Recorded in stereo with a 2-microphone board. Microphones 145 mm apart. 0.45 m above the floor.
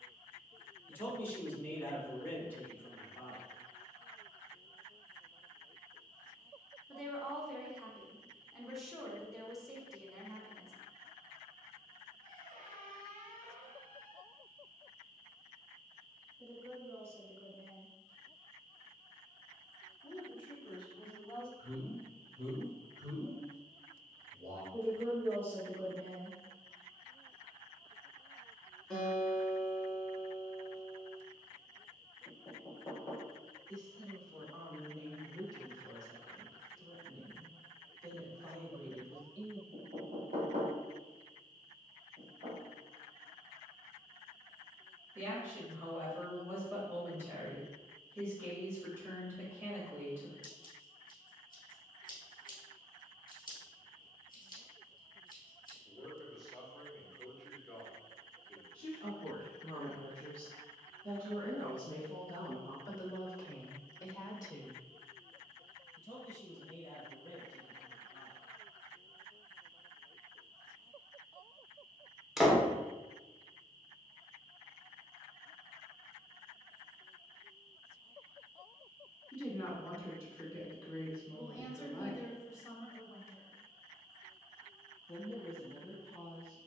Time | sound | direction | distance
0.9 | a man speaking | 15° left (ahead or behind) | 1.0 m
6.9 | a woman speaking | centre (ahead or behind) | 1.1 m
12.2 | a squeak | 70° right (ahead or behind) | 1.0 m
16.4 | a woman speaking | 10° right (ahead or behind) | 1.2 m
20.0 | a woman speaking | 35° left (ahead or behind) | 0.9 m
21.6 | a man speaking | 45° right (ahead or behind) | 1.8 m
24.7 | a woman speaking | 15° right (ahead or behind) | 1.3 m
28.9 | a guitar | 5° left (ahead or behind) | 1.9 m
32.2 | knocking | 15° left (ahead or behind) | 1.7 m
33.7 | a woman speaking | 25° right (ahead or behind) | 1.1 m
39.7 | knocking | 60° right (ahead or behind) | 1.8 m
45.1 | a woman speaking | 15° right (ahead or behind) | 1.6 m
50.4 | scissors | 30° left (ahead or behind) | 2.0 m
55.9 | a man speaking | centre (ahead or behind) | 1.1 m
58.7 | a woman speaking | 65° right (ahead or behind) | 1.6 m
62.9 | a woman speaking | 25° left (ahead or behind) | 1.2 m
66.0 | a man speaking | 45° left (ahead or behind) | 1.7 m
72.4 | a door slam | centre (ahead or behind) | 0.8 m
79.3 | a woman speaking | 20° left (ahead or behind) | 1.1 m
81.3 | a woman speaking | 20° left (ahead or behind) | 1.0 m
85.1 | a woman speaking | 45° left (ahead or behind) | 1.7 m